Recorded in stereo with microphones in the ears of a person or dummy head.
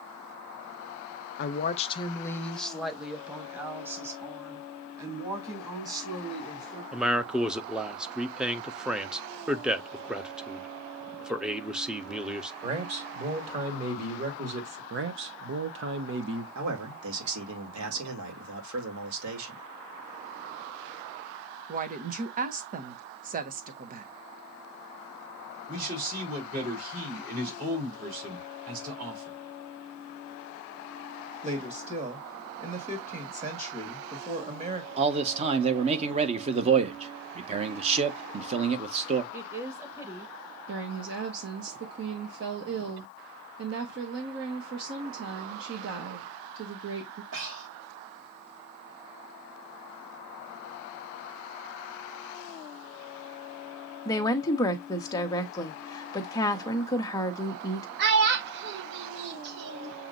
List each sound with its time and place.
1.4 s a woman speaking: 55° left (ahead or behind), 0.5 m; by 6.8 s 25° right (ahead or behind), 3.5 m
6.9 s a man speaking: 5° right (ahead or behind), 0.6 m
12.6 s a man speaking: 30° right (ahead or behind), 1.9 m
14.9 s a man speaking: 55° right (ahead or behind), 0.8 m
16.6 s a man speaking: 80° right, 1.8 m
21.7 s a woman speaking: 35° right (ahead or behind), 0.7 m
25.7 s a man speaking: 50° right (ahead or behind), 3.5 m
31.4 s a woman speaking: 30° right (ahead or behind), 1.7 m
35.0 s a man speaking: 35° right (ahead or behind), 0.9 m
39.3 s a woman speaking: 10° right (ahead or behind), 1.3 m
40.7 s a woman speaking: 65° right (ahead or behind), 1.3 m
47.3 s breathing: 75° right (ahead or behind), 2.5 m
54.0 s a woman speaking: 20° left (ahead or behind), 0.7 m
58.0 s a child speaking: 55° right (ahead or behind), 1.0 m